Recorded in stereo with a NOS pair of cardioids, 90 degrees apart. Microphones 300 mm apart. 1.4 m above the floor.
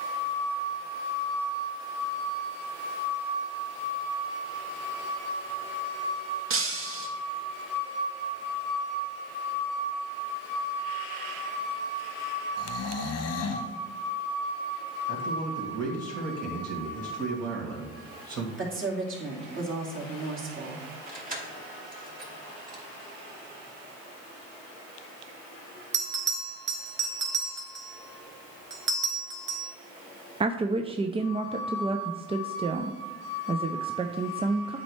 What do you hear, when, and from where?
6.5 s breaking glass: 50° right, 1.5 m
12.6 s snoring: 60° left, 1.1 m
15.1 s a man speaking: 55° right, 2.5 m
18.6 s a woman speaking: 45° right, 2 m
21.1 s keys jangling: 30° right, 1.9 m
25.9 s a bell: 40° right, 1.3 m
30.4 s a woman speaking: 20° right, 0.5 m